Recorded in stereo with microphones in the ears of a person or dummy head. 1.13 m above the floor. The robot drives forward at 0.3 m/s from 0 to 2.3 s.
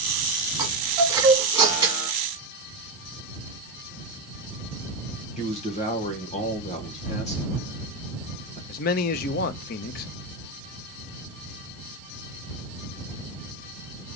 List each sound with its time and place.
0.6 s a chime: 20° right (ahead or behind), 1.8 m; by 2.1 s 15° right (ahead or behind), 2.5 m
5.4 s a man speaking: 30° left (ahead or behind), 1.4 m
8.7 s a man speaking: 55° left (ahead or behind), 0.5 m